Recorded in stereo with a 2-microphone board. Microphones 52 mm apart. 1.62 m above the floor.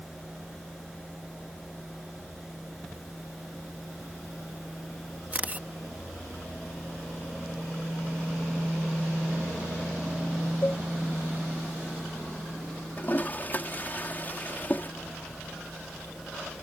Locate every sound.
5.3 s a camera shutter: 30° right (ahead or behind)
10.6 s a cowbell: 50° left (ahead or behind)
13.0 s a toilet flushing: 35° left (ahead or behind)